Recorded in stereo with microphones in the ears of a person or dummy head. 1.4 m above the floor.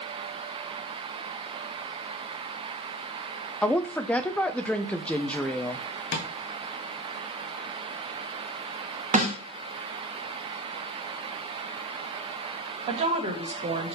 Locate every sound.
3.6 s a woman speaking: 5° left (ahead or behind), 0.7 m
6.1 s tapping: 60° left (ahead or behind), 1.3 m
9.1 s a snare drum: 40° right (ahead or behind), 1.1 m
12.9 s a woman speaking: 30° right (ahead or behind), 1.8 m